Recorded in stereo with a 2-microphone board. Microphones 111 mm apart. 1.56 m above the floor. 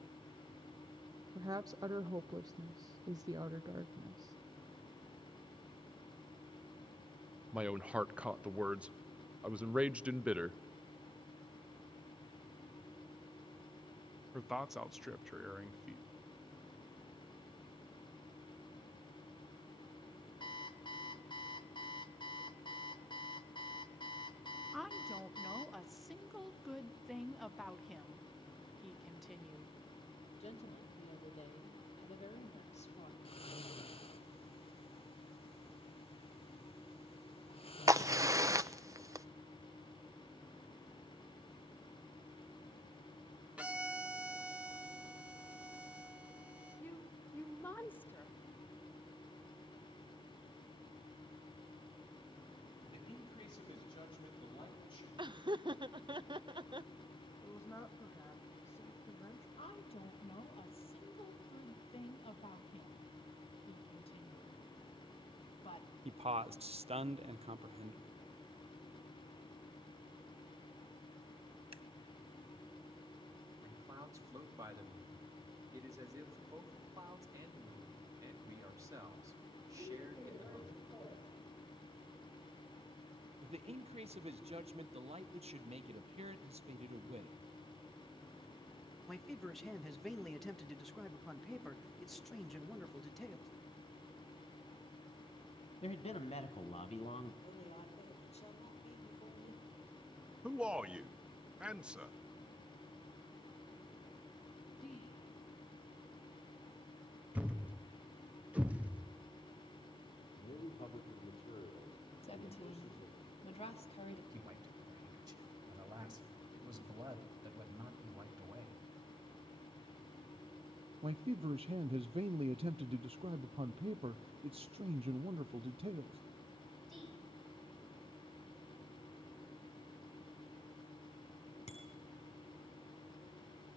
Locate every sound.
1.4 s a woman speaking: 35° right (ahead or behind), 0.5 m
7.5 s a man speaking: 10° right (ahead or behind), 0.6 m
14.3 s a man speaking: 5° right (ahead or behind), 0.6 m
20.4 s an alarm clock: 45° left (ahead or behind), 1.0 m
24.7 s a woman speaking: centre (ahead or behind), 0.9 m
30.3 s a woman speaking: 80° left, 2.5 m
33.2 s snoring: 60° left (ahead or behind), 0.9 m
37.9 s a crack: 30° right (ahead or behind), 0.6 m
43.6 s a violin: 10° right (ahead or behind), 1.3 m
46.8 s a woman speaking: 20° left (ahead or behind), 1.1 m
52.8 s a man speaking: 45° left (ahead or behind), 8 m
55.2 s laughter: 45° right (ahead or behind), 0.5 m
57.4 s a woman speaking: 25° left (ahead or behind), 0.8 m
59.6 s a woman speaking: 60° left (ahead or behind), 2.5 m
66.0 s a man speaking: 65° right (ahead or behind), 0.6 m
71.7 s scissors: 60° right (ahead or behind), 1.5 m
73.6 s a man speaking: 30° right (ahead or behind), 3 m
79.7 s a woman speaking: 10° left (ahead or behind), 9.5 m
83.4 s a man speaking: 65° right (ahead or behind), 0.9 m
89.1 s a man speaking: centre (ahead or behind), 1.5 m
95.8 s a man speaking: 70° left (ahead or behind), 1.7 m
97.4 s a woman speaking: 75° left (ahead or behind), 4 m
100.4 s a man speaking: 10° right (ahead or behind), 0.8 m
104.8 s a woman speaking: centre (ahead or behind), 4 m
107.3 s a thud: 10° right (ahead or behind), 0.9 m
110.4 s a man speaking: 65° left (ahead or behind), 3.5 m
112.2 s a woman speaking: 65° left (ahead or behind), 2.5 m
114.3 s a man speaking: 35° right (ahead or behind), 4 m
121.0 s a man speaking: 55° right (ahead or behind), 0.6 m
126.9 s a woman speaking: centre (ahead or behind), 10 m
131.7 s a bicycle bell: 75° left (ahead or behind), 5.5 m